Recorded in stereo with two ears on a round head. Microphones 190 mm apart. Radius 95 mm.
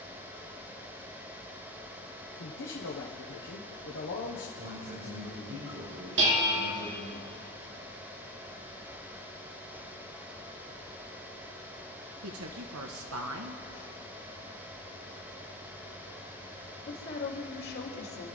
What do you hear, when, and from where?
2.4 s a man speaking: 60° left (ahead or behind), 1.4 m
4.6 s a man speaking: 60° right (ahead or behind), 6 m
6.2 s dishes clattering: 55° right (ahead or behind), 2.5 m
12.2 s a woman speaking: 70° right (ahead or behind), 1.2 m
16.9 s a woman speaking: 50° left (ahead or behind), 2.5 m